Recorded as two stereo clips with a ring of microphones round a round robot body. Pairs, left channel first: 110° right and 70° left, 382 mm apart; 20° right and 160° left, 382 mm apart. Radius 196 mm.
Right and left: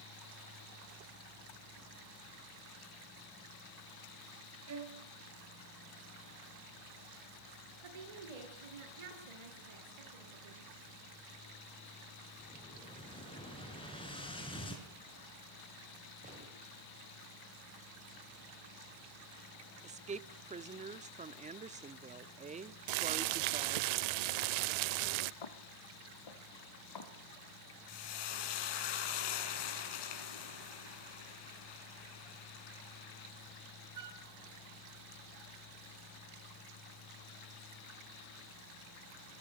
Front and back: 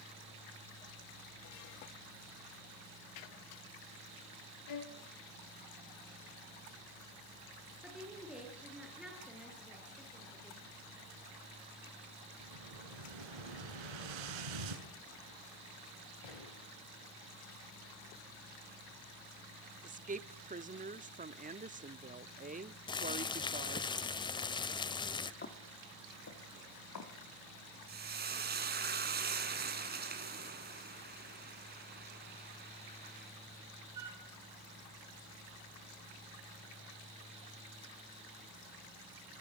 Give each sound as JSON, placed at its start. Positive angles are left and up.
{"t": 4.7, "sound": "a violin", "azimuth_deg": 15, "distance_m": 5.5}
{"t": 7.8, "sound": "a woman speaking", "azimuth_deg": 70, "distance_m": 8.5}
{"t": 12.4, "sound": "an explosion", "azimuth_deg": 170, "distance_m": 6.5}
{"t": 16.2, "sound": "a gunshot", "azimuth_deg": -5, "distance_m": 8.0}
{"t": 19.8, "sound": "a woman speaking", "azimuth_deg": 115, "distance_m": 1.0}
{"t": 22.9, "sound": "boiling", "azimuth_deg": 55, "distance_m": 0.8}
{"t": 25.4, "sound": "footsteps", "azimuth_deg": -90, "distance_m": 3.0}
{"t": 27.9, "sound": "frying", "azimuth_deg": -135, "distance_m": 4.5}
{"t": 34.0, "sound": "a flute", "azimuth_deg": 110, "distance_m": 6.0}